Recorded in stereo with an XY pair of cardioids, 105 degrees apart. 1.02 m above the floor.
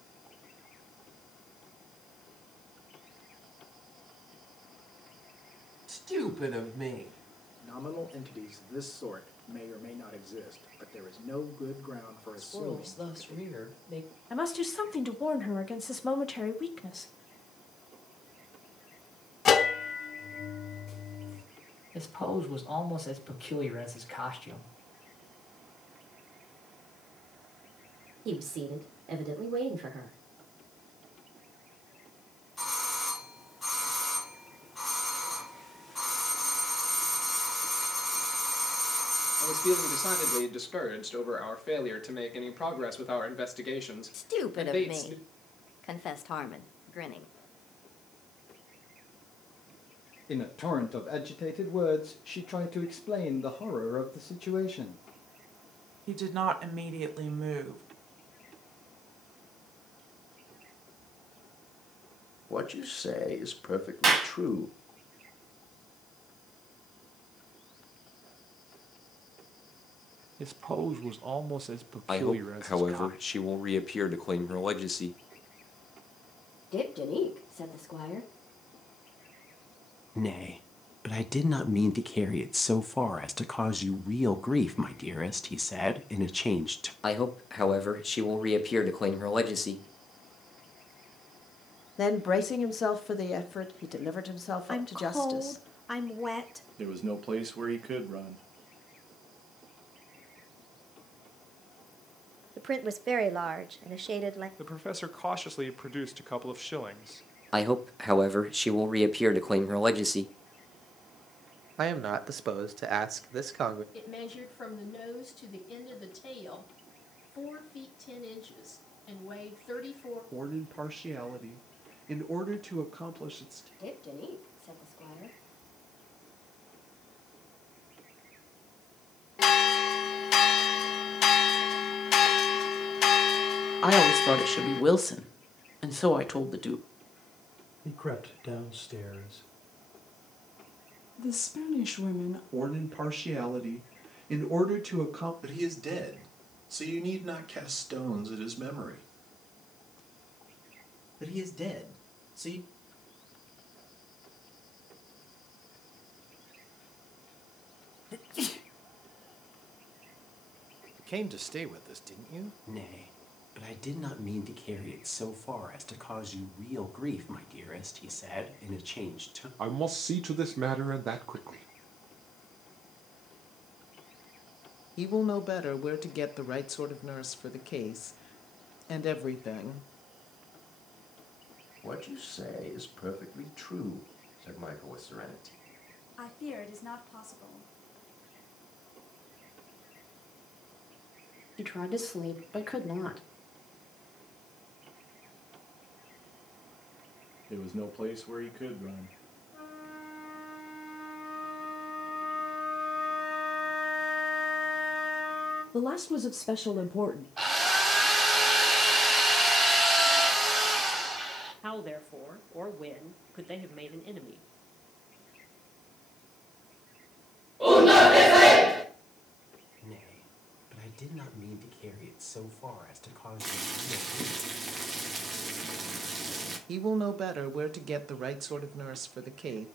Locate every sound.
5.9 s a woman speaking: 30° right, 3 m
7.6 s a man speaking: 25° left, 2.5 m
12.4 s a woman speaking: 30° left, 3 m
14.3 s a woman speaking: 25° left, 1.4 m
19.4 s a bell: 50° left, 0.5 m
21.9 s a man speaking: 35° left, 3 m
28.2 s a woman speaking: 70° right, 1.3 m
32.6 s a doorbell: 15° left, 2 m
39.4 s a man speaking: 35° left, 1.6 m
44.1 s a woman speaking: 70° left, 0.7 m
50.3 s a man speaking: 45° left, 0.9 m
56.1 s a woman speaking: 70° right, 1.0 m
62.5 s a man speaking: 45° left, 1.3 m
64.0 s a clap: 60° right, 1.7 m
70.4 s a man speaking: 40° right, 0.6 m
72.1 s a man speaking: 35° left, 0.8 m
76.7 s a woman speaking: 50° left, 1.3 m
80.2 s a woman speaking: 15° left, 0.6 m
87.0 s a man speaking: 30° left, 0.9 m
92.0 s a woman speaking: 45° left, 1.0 m
94.7 s a woman speaking: 5° left, 1.1 m
96.8 s a man speaking: 45° right, 1.0 m
102.6 s a woman speaking: 50° right, 0.6 m
104.6 s a man speaking: straight ahead, 0.7 m
107.5 s a man speaking: 5° right, 0.6 m
111.8 s a man speaking: 60° right, 0.6 m
113.9 s a woman speaking: 55° left, 2 m
120.3 s a man speaking: 20° right, 0.9 m
123.8 s a woman speaking: 55° left, 2 m
129.4 s a bell: 65° left, 0.6 m
133.8 s a woman speaking: 20° left, 1.1 m
137.8 s a man speaking: 35° left, 3 m
141.2 s a woman speaking: 50° left, 1.5 m
142.5 s a man speaking: 35° right, 1.3 m
145.4 s a man speaking: 40° right, 2 m
151.2 s a man speaking: 10° left, 1.6 m
158.1 s a sneeze: 40° left, 0.8 m
161.0 s a man speaking: 40° right, 0.6 m
162.7 s a woman speaking: 10° left, 1.7 m
169.6 s a man speaking: 55° right, 0.7 m
175.0 s a woman speaking: 65° left, 0.6 m
181.8 s a man speaking: 55° left, 2 m
186.2 s a woman speaking: 45° left, 2.0 m
191.6 s a woman speaking: 15° left, 1.9 m
197.5 s a man speaking: straight ahead, 1.3 m
199.5 s a flute: 50° left, 2.5 m
205.7 s a woman speaking: 35° left, 0.8 m
207.4 s a drill: 30° right, 3 m
211.6 s a man speaking: 10° right, 1.2 m
217.6 s a shout: 5° right, 2.5 m
219.8 s a woman speaking: 30° left, 3 m
223.4 s boiling: 30° right, 1.5 m
226.7 s a woman speaking: 60° right, 0.8 m